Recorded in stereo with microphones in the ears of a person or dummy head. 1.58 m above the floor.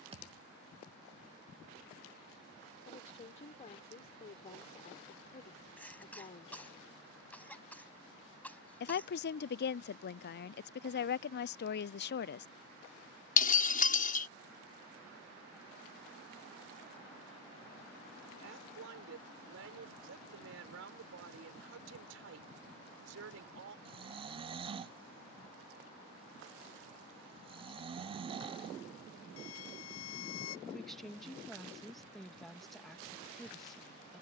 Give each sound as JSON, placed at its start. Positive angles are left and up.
{"t": 0.1, "sound": "a thud", "side_deg": -30}
{"t": 2.9, "sound": "a woman speaking", "side_deg": 30}
{"t": 5.8, "sound": "a cough", "side_deg": 5}
{"t": 8.8, "sound": "a woman speaking", "side_deg": 50}
{"t": 13.4, "sound": "breaking glass", "side_deg": 50}
{"t": 18.4, "sound": "a woman speaking", "side_deg": -80}
{"t": 23.9, "sound": "snoring", "side_deg": -30}
{"t": 29.4, "sound": "a violin", "side_deg": 80}
{"t": 30.7, "sound": "a woman speaking", "side_deg": 0}